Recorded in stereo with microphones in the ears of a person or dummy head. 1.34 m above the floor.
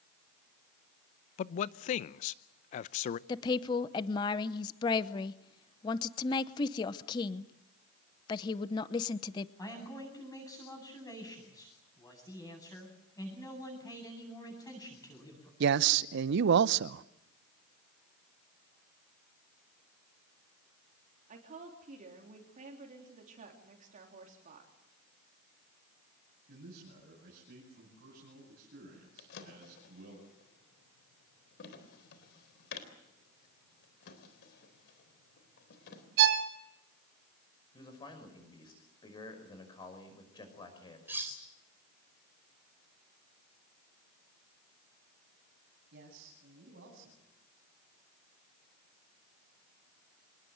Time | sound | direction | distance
1.4 | a man speaking | 50° left (ahead or behind) | 0.6 m
3.3 | a woman speaking | 25° left (ahead or behind) | 0.7 m
9.6 | a man speaking | 25° left (ahead or behind) | 8.5 m
15.6 | a man speaking | 60° right (ahead or behind) | 0.7 m
21.3 | a woman speaking | 40° right (ahead or behind) | 3 m
26.5 | a man speaking | 60° right (ahead or behind) | 8.5 m
29.2 | a drawer | 65° left (ahead or behind) | 4 m
36.2 | a violin | 70° right (ahead or behind) | 1.6 m
37.7 | a man speaking | 35° left (ahead or behind) | 5.5 m
41.1 | cutlery clinking | 10° right (ahead or behind) | 3 m
45.9 | a man speaking | 65° right (ahead or behind) | 7.5 m